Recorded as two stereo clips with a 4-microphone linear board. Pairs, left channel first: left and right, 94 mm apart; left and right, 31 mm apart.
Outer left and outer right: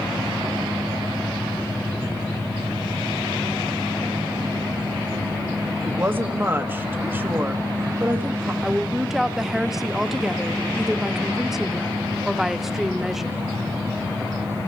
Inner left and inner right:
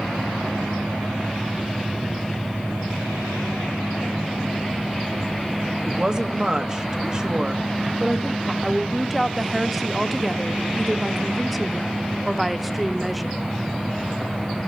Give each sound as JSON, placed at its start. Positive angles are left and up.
{"t": 5.8, "sound": "a woman speaking", "side_deg": -25, "distance_m": 1.2}
{"t": 8.6, "sound": "a woman speaking", "side_deg": -5, "distance_m": 0.6}